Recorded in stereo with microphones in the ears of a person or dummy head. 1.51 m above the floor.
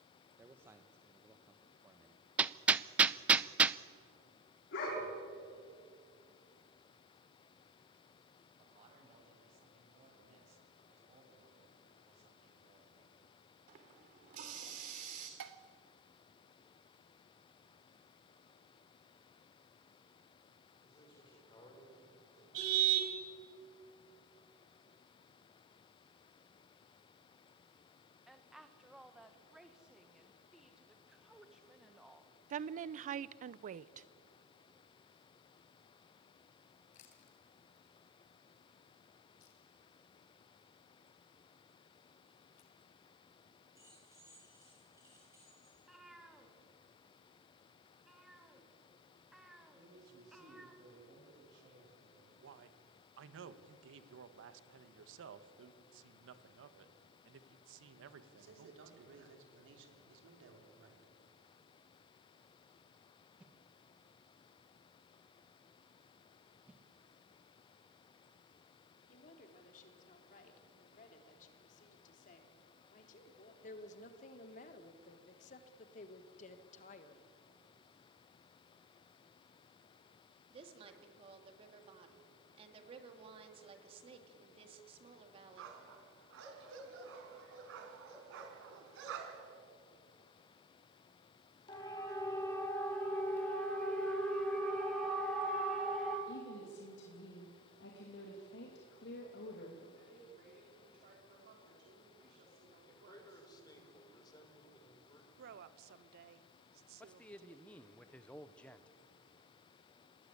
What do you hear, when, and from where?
0.4 s a man speaking: 10° right (ahead or behind), 1.2 m
2.4 s hammering: 5° right (ahead or behind), 0.5 m
4.7 s a dog barking: 65° left (ahead or behind), 8 m
8.6 s a man speaking: 35° right (ahead or behind), 8 m
13.7 s a running tap: 35° right (ahead or behind), 3 m
15.4 s dishes clattering: 60° right (ahead or behind), 1.3 m
20.8 s a man speaking: 30° left (ahead or behind), 6.5 m
22.5 s a car horn: 80° right, 5.5 m
28.3 s a woman speaking: 5° left (ahead or behind), 1.8 m
32.5 s a woman speaking: 35° right (ahead or behind), 0.6 m
36.9 s chewing: 45° left (ahead or behind), 1.8 m
43.8 s keys jangling: 5° right (ahead or behind), 5.5 m
45.7 s a cat meowing: 5° left (ahead or behind), 2 m
49.7 s a man speaking: 45° right (ahead or behind), 8.5 m
52.4 s a man speaking: 75° right (ahead or behind), 1.8 m
58.3 s a man speaking: 75° right (ahead or behind), 5 m
63.4 s a whoosh: 5° right (ahead or behind), 1.8 m
69.1 s a woman speaking: 55° left (ahead or behind), 3.5 m
73.6 s a woman speaking: 50° left (ahead or behind), 1.8 m
80.5 s a woman speaking: 35° right (ahead or behind), 3 m
85.6 s a dog barking: 70° right (ahead or behind), 4 m
91.7 s a siren: 30° left (ahead or behind), 3.5 m; by 96.2 s 5° left (ahead or behind), 8.5 m
96.3 s a woman speaking: 75° left (ahead or behind), 2.5 m
100.0 s a woman speaking: 45° right (ahead or behind), 4.5 m
102.9 s a man speaking: 25° left (ahead or behind), 4.5 m
105.4 s a woman speaking: 60° right (ahead or behind), 0.9 m
107.0 s a man speaking: 15° left (ahead or behind), 0.9 m